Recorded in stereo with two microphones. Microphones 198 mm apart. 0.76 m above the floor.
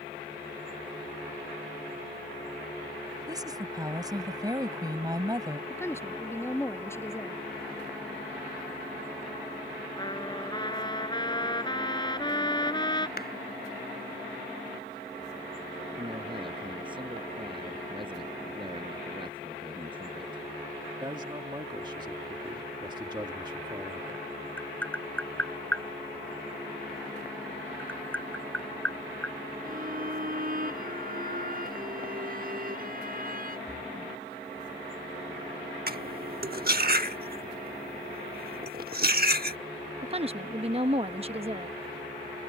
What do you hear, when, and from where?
3.3 s a woman speaking: 20° right (ahead or behind)
5.7 s a woman speaking: 15° left (ahead or behind)
10.0 s a trumpet: 20° left (ahead or behind)
13.2 s a clap: 50° left (ahead or behind)
16.0 s a man speaking: 25° right (ahead or behind)
21.0 s a man speaking: 20° right (ahead or behind)
24.6 s tapping: 5° left (ahead or behind)
29.6 s a violin: 45° right (ahead or behind)
33.7 s a splash: 15° right (ahead or behind)
35.9 s cutlery clinking: 50° right (ahead or behind)
40.0 s a woman speaking: 30° right (ahead or behind)